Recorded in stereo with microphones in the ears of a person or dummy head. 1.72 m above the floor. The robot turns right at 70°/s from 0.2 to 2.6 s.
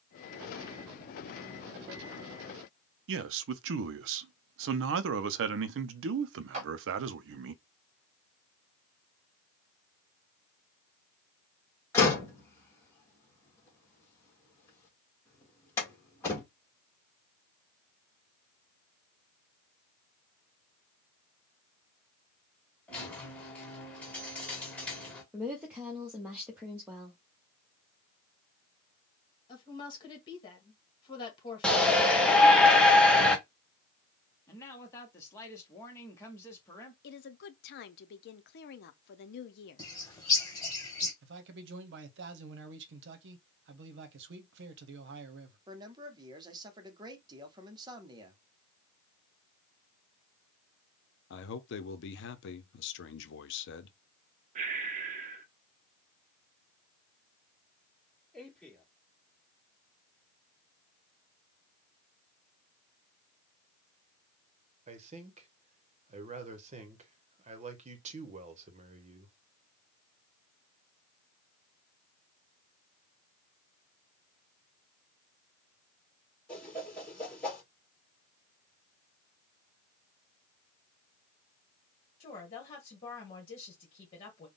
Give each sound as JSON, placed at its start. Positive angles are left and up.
{"t": 3.1, "sound": "a man speaking", "side_deg": -70, "distance_m": 0.5}
{"t": 6.5, "sound": "a clap", "side_deg": -35, "distance_m": 1.6}
{"t": 11.9, "sound": "a door slam", "side_deg": 10, "distance_m": 1.7}
{"t": 22.9, "sound": "a squeak", "side_deg": 10, "distance_m": 1.3}
{"t": 25.3, "sound": "a woman speaking", "side_deg": -10, "distance_m": 1.1}
{"t": 29.5, "sound": "a woman speaking", "side_deg": 25, "distance_m": 1.6}
{"t": 31.6, "sound": "a shout", "side_deg": 10, "distance_m": 1.2}
{"t": 34.5, "sound": "a man speaking", "side_deg": 15, "distance_m": 1.0}
{"t": 37.0, "sound": "a woman speaking", "side_deg": 60, "distance_m": 0.7}
{"t": 39.8, "sound": "a bird", "side_deg": 25, "distance_m": 1.3}
{"t": 41.2, "sound": "a man speaking", "side_deg": -70, "distance_m": 0.9}
{"t": 45.7, "sound": "a man speaking", "side_deg": -30, "distance_m": 0.9}
{"t": 51.3, "sound": "a man speaking", "side_deg": 65, "distance_m": 0.7}
{"t": 54.5, "sound": "breathing", "side_deg": -50, "distance_m": 0.7}
{"t": 58.3, "sound": "a man speaking", "side_deg": 0, "distance_m": 1.9}
{"t": 64.9, "sound": "a man speaking", "side_deg": -45, "distance_m": 1.0}
{"t": 76.5, "sound": "a whoosh", "side_deg": 5, "distance_m": 2.0}
{"t": 82.2, "sound": "a woman speaking", "side_deg": 30, "distance_m": 1.5}